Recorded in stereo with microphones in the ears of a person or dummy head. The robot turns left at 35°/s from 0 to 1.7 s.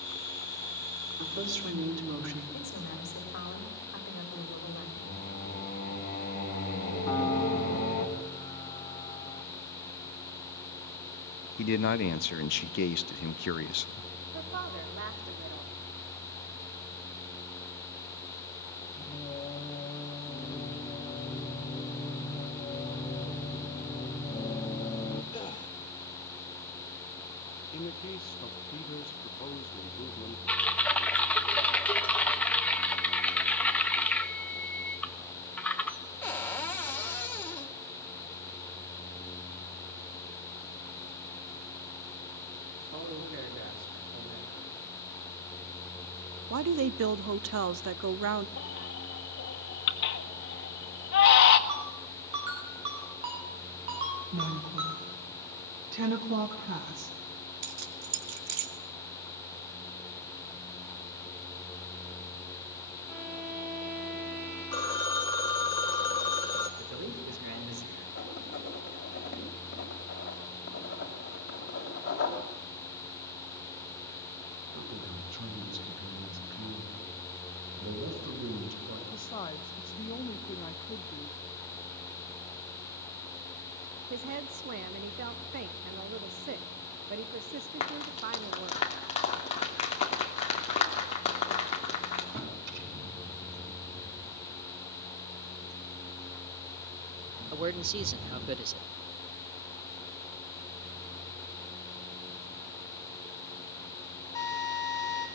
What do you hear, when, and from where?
1.2 s a woman speaking: 60° right (ahead or behind), 6 m; by 2.4 s 75° right (ahead or behind), 6 m
2.5 s a woman speaking: 65° left (ahead or behind), 4.5 m
5.0 s singing: 50° left (ahead or behind), 4 m
7.1 s a piano: 15° left (ahead or behind), 2.5 m
11.6 s a man speaking: 55° left (ahead or behind), 0.7 m
14.3 s a woman speaking: 85° right, 3.5 m
19.0 s singing: 15° left (ahead or behind), 1.6 m
25.3 s a gasp: 30° left (ahead or behind), 1.6 m
27.7 s a man speaking: 25° left (ahead or behind), 1.0 m
30.5 s typing on a keyboard: 5° left (ahead or behind), 1.4 m
36.2 s a cupboard door: 15° left (ahead or behind), 1.8 m
42.8 s a man speaking: 70° right (ahead or behind), 5.5 m
46.5 s a woman speaking: 90° right, 0.7 m
48.6 s a baby crying: 70° left (ahead or behind), 2 m
51.7 s a ringtone: 35° right (ahead or behind), 9 m
54.3 s a woman speaking: 65° right (ahead or behind), 2 m
57.6 s keys jangling: 60° right (ahead or behind), 1.8 m
63.1 s a violin: 10° right (ahead or behind), 3 m
64.7 s a phone ringing: 15° left (ahead or behind), 0.9 m
66.8 s a man speaking: 90° right, 5.5 m
68.2 s writing: 50° left (ahead or behind), 5.5 m
74.7 s a man speaking: 75° right (ahead or behind), 7 m
79.1 s a woman speaking: 20° left (ahead or behind), 1.3 m
84.1 s a woman speaking: 50° right (ahead or behind), 0.8 m
87.8 s a clap: 30° left (ahead or behind), 3 m
92.3 s a drawer: 65° right (ahead or behind), 5.5 m
97.5 s a man speaking: 30° right (ahead or behind), 0.6 m
104.3 s a drill: 15° left (ahead or behind), 5.5 m